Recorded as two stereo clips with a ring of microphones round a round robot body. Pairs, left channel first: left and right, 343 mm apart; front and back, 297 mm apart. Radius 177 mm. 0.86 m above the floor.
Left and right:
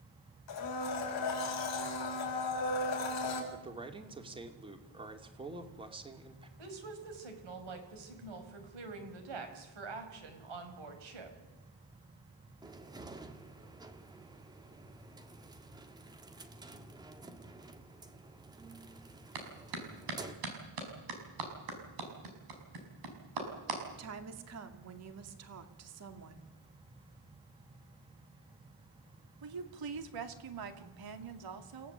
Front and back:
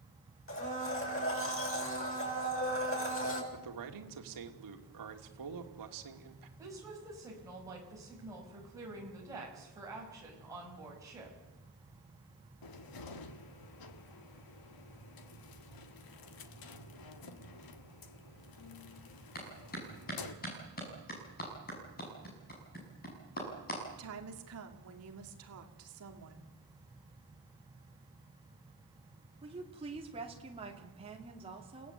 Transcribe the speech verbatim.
But the writings of Saint Luke are as full of blessing and power. This was the signal like the signal for clearing the decks for action on board ship. Time has come when you must talk to someone. Will you please rescue my companions also?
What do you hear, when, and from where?
0.5 s a blender: 45° left, 6.5 m
3.5 s a man speaking: 165° right, 2.5 m
6.6 s a woman speaking: 100° right, 5 m
12.6 s a cupboard door: 10° right, 1.5 m
19.4 s a clap: 65° right, 5.5 m
23.9 s a woman speaking: 135° right, 2.5 m
29.4 s a woman speaking: 105° right, 2.5 m